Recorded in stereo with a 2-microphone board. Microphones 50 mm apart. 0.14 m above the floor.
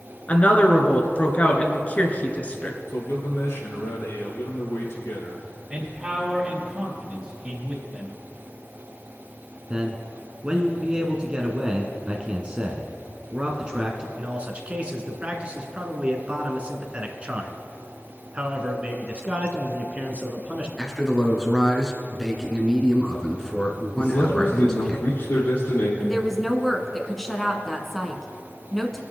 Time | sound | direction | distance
0.3 | a woman speaking | 30° left (ahead or behind) | 1.6 m
2.9 | a man speaking | 65° left (ahead or behind) | 3.5 m
5.7 | a man speaking | 20° right (ahead or behind) | 3 m
9.7 | a man speaking | 20° right (ahead or behind) | 1.1 m
14.2 | a man speaking | 25° right (ahead or behind) | 1.2 m
20.8 | a man speaking | 10° left (ahead or behind) | 1.4 m
24.0 | a man speaking | 50° left (ahead or behind) | 2.5 m
26.0 | a woman speaking | 5° left (ahead or behind) | 1.2 m